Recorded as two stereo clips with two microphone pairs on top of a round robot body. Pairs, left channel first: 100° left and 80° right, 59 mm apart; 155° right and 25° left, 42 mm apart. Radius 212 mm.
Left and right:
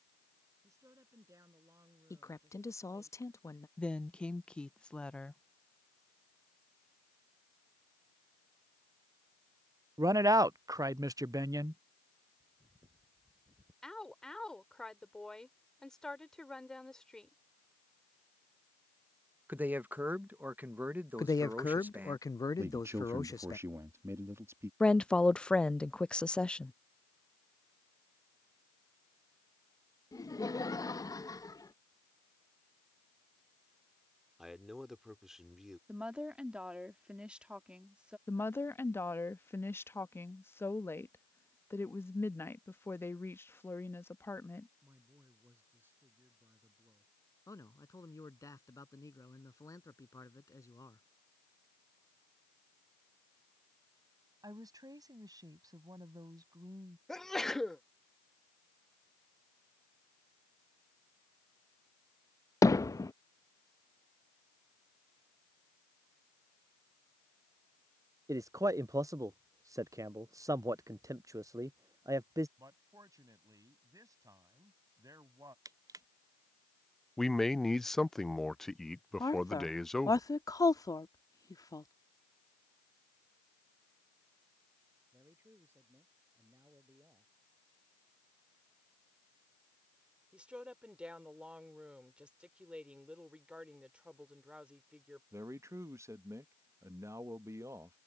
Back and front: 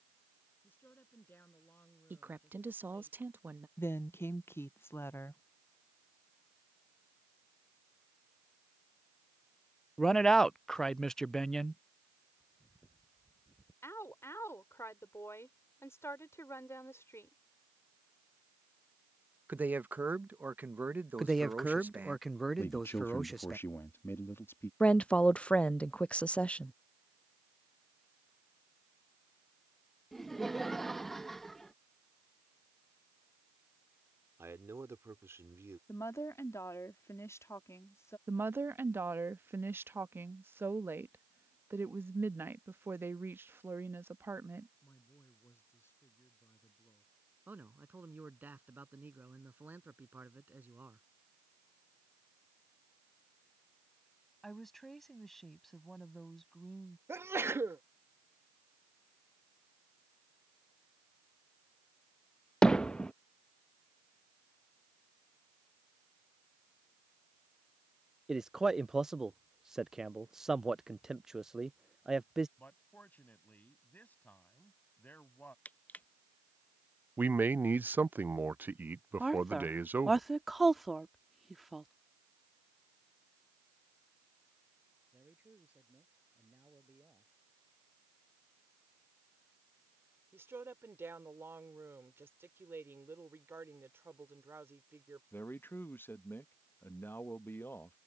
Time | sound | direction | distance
0.6 | a woman speaking | 115° right | ?
2.1 | a woman speaking | 65° left | ?
3.8 | a woman speaking | 170° left | ?
10.0 | a man speaking | 75° right | ?
12.4 | breathing | 80° right | ?
13.8 | a woman speaking | straight behind | ?
19.5 | a man speaking | 20° right | ?
21.2 | a man speaking | 105° left | ?
22.6 | a man speaking | 125° right | ?
24.8 | a woman speaking | 150° left | ?
30.1 | laughter | 115° left | ?
34.4 | a man speaking | straight ahead | ?
35.9 | a woman speaking | 155° right | ?
38.3 | a woman speaking | 50° left | ?
44.8 | a man speaking | 135° right | ?
47.5 | a man speaking | 70° left | ?
54.4 | a woman speaking | 75° right | ?
57.1 | a sneeze | 15° left | ?
62.6 | hammering | 130° left | ?
68.3 | a man speaking | 55° right | ?
72.6 | a man speaking | 105° right | ?
75.7 | crushing | 105° right | ?
77.2 | a man speaking | 20° left | ?
79.2 | a woman speaking | 105° left | ?
85.1 | a man speaking | 30° right | ?
90.3 | a woman speaking | 10° right | ?
95.3 | a man speaking | 120° right | ?